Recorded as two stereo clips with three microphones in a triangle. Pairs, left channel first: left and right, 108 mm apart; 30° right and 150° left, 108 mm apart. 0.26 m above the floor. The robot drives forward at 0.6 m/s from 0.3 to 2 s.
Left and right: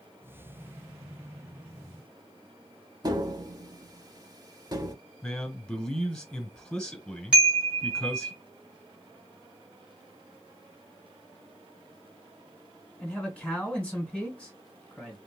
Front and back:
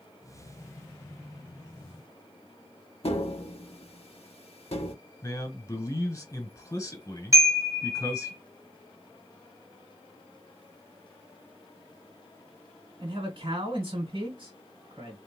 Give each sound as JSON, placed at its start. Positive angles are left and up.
{"t": 3.0, "sound": "tapping", "azimuth_deg": -40, "distance_m": 0.5}
{"t": 5.2, "sound": "a man speaking", "azimuth_deg": 10, "distance_m": 1.3}
{"t": 7.3, "sound": "a chime", "azimuth_deg": -165, "distance_m": 1.8}
{"t": 13.0, "sound": "a man speaking", "azimuth_deg": 170, "distance_m": 2.5}